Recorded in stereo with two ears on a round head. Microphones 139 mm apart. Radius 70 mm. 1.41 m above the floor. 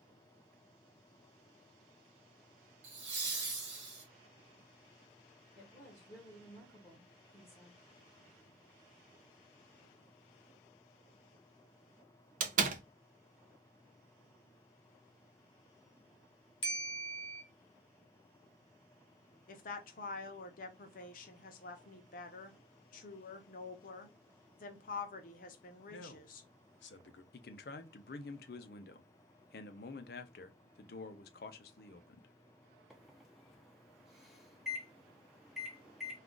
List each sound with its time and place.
2.8 s laughter: 85° right, 1.2 m
5.5 s a woman speaking: centre (ahead or behind), 1.0 m
12.4 s a door slam: 55° right (ahead or behind), 0.5 m
16.6 s a bell: 35° left (ahead or behind), 1.2 m
19.5 s a woman speaking: 60° left (ahead or behind), 0.7 m
25.9 s a man speaking: 85° left, 0.6 m
27.3 s a man speaking: 65° left (ahead or behind), 0.5 m
32.9 s a microwave: centre (ahead or behind), 0.7 m